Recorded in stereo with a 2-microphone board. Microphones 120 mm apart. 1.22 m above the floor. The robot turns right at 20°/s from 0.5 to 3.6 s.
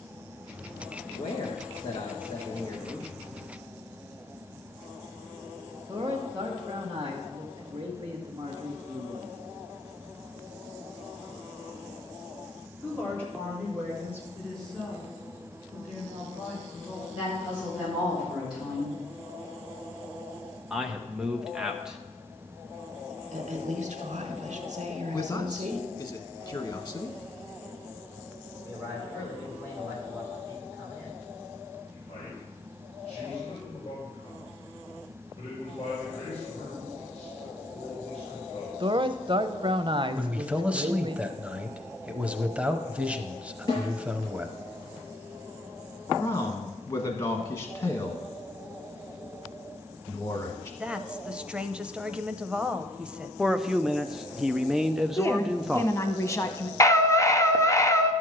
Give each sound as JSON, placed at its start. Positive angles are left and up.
{"t": 1.1, "sound": "a man speaking", "azimuth_deg": 115, "distance_m": 1.1}
{"t": 5.9, "sound": "a man speaking", "side_deg": -25, "distance_m": 1.2}
{"t": 12.8, "sound": "a woman speaking", "side_deg": 15, "distance_m": 4.0}
{"t": 14.3, "sound": "a woman speaking", "side_deg": 10, "distance_m": 5.5}
{"t": 17.1, "sound": "a woman speaking", "side_deg": 35, "distance_m": 5.5}
{"t": 20.7, "sound": "a man speaking", "side_deg": -5, "distance_m": 1.1}
{"t": 23.3, "sound": "a woman speaking", "side_deg": -70, "distance_m": 1.4}
{"t": 25.1, "sound": "a man speaking", "side_deg": 35, "distance_m": 1.0}
{"t": 28.6, "sound": "a man speaking", "side_deg": 20, "distance_m": 4.5}
{"t": 31.9, "sound": "a man speaking", "side_deg": 55, "distance_m": 4.5}
{"t": 38.8, "sound": "a man speaking", "side_deg": -40, "distance_m": 0.5}
{"t": 40.1, "sound": "a man speaking", "side_deg": -10, "distance_m": 0.7}
{"t": 43.7, "sound": "a snare drum", "side_deg": 35, "distance_m": 5.5}
{"t": 46.2, "sound": "a man speaking", "side_deg": 40, "distance_m": 1.2}
{"t": 50.8, "sound": "a woman speaking", "side_deg": -10, "distance_m": 0.6}
{"t": 53.4, "sound": "a man speaking", "side_deg": -5, "distance_m": 0.5}
{"t": 55.2, "sound": "a woman speaking", "side_deg": 25, "distance_m": 0.8}
{"t": 56.8, "sound": "a scream", "side_deg": 25, "distance_m": 0.7}